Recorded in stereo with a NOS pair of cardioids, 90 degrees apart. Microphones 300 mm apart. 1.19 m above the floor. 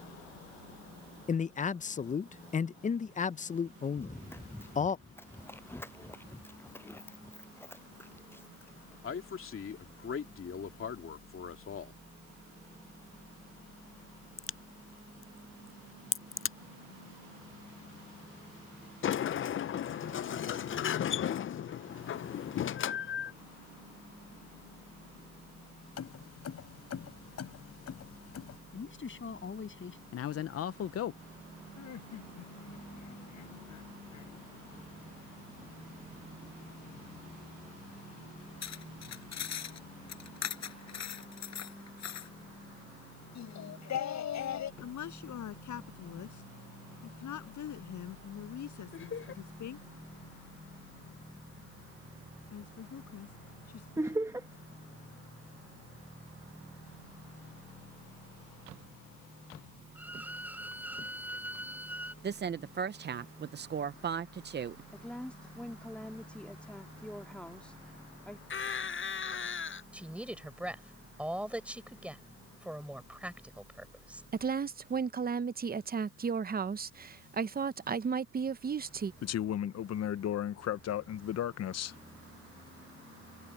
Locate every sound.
1.3 s a man speaking: 25° left
4.0 s running footsteps: 5° left
9.0 s a man speaking: 45° left
14.4 s a crack: 45° left
19.0 s a sliding door: 45° left
26.0 s keys jangling: 55° left
28.7 s a man speaking: 40° left
30.1 s a man speaking: 55° left
31.8 s laughter: 70° left
38.6 s cutlery clinking: 60° left
43.4 s singing: 65° left
44.8 s a woman speaking: 70° left
48.9 s laughter: 45° left
52.5 s a woman speaking: 55° left
54.0 s laughter: 10° right
60.0 s a violin: 5° right
62.2 s a woman speaking: 35° right
64.9 s a woman speaking: 5° left
68.5 s a scream: 40° left
69.9 s a woman speaking: 5° right
74.3 s a woman speaking: 30° right
79.2 s a man speaking: 60° left